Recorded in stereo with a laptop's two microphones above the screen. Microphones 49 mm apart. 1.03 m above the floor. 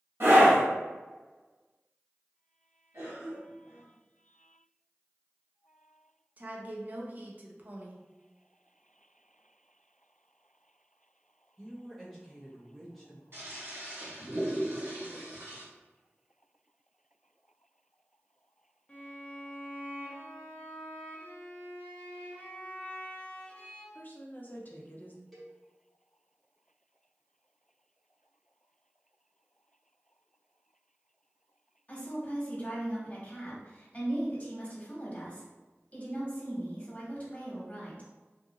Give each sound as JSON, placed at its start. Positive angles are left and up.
{"t": 0.2, "sound": "a scream", "side_deg": -60, "distance_m": 1.7}
{"t": 2.9, "sound": "a cough", "side_deg": -75, "distance_m": 1.2}
{"t": 6.4, "sound": "a woman speaking", "side_deg": -35, "distance_m": 0.6}
{"t": 11.6, "sound": "a woman speaking", "side_deg": 5, "distance_m": 0.6}
{"t": 13.3, "sound": "a toilet flushing", "side_deg": -60, "distance_m": 1.8}
{"t": 18.9, "sound": "a violin", "side_deg": 30, "distance_m": 0.5}
{"t": 23.9, "sound": "a woman speaking", "side_deg": 40, "distance_m": 0.6}
{"t": 25.3, "sound": "a cowbell", "side_deg": 0, "distance_m": 1.0}
{"t": 31.9, "sound": "a woman speaking", "side_deg": 30, "distance_m": 1.3}